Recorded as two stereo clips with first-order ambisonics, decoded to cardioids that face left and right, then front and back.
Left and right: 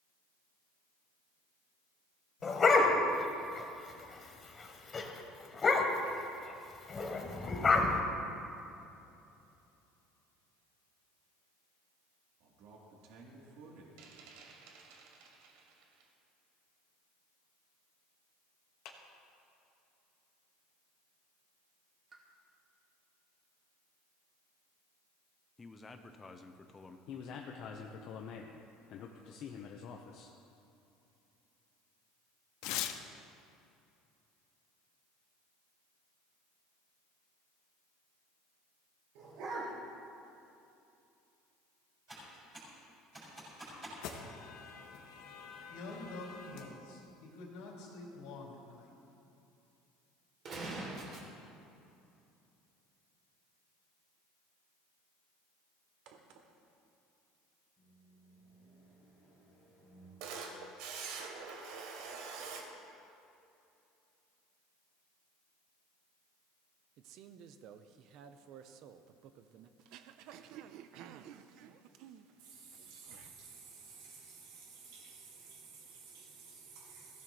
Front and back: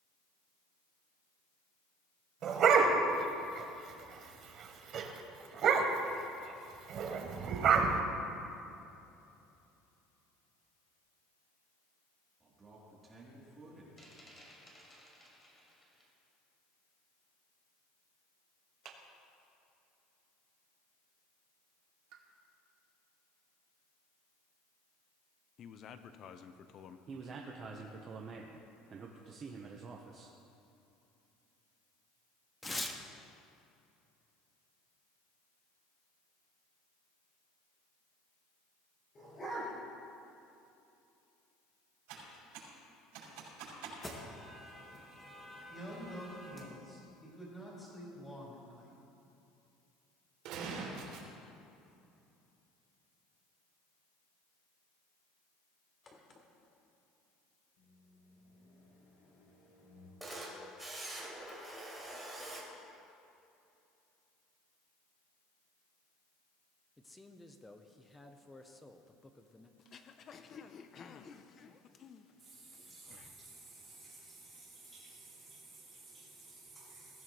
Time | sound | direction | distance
2.4 | a dog barking | 155° left | 1.3 m
12.4 | a man speaking | 110° right | 3 m
14.0 | a rattle | 85° right | 2 m
18.9 | a clap | 135° left | 1.4 m
22.1 | a pop | 155° right | 1.7 m
25.6 | a man speaking | 20° left | 0.7 m
27.1 | a man speaking | 125° left | 0.9 m
32.6 | tearing paper | 85° left | 0.9 m
39.1 | a dog barking | 70° right | 5.5 m
42.1 | typing on a keyboard | 175° right | 6.5 m
44.0 | an alarm | 85° left | 1.9 m
45.7 | a man speaking | 85° left | 5 m
50.5 | a gunshot | 150° right | 3 m
56.1 | a crack | 75° right | 1.7 m
57.8 | a microwave | 5° left | 6.5 m
60.2 | a camera shutter | 95° right | 2 m
67.0 | a man speaking | 85° right | 0.7 m
69.8 | throat clearing | 65° right | 0.6 m
72.4 | a running tap | 100° right | 6 m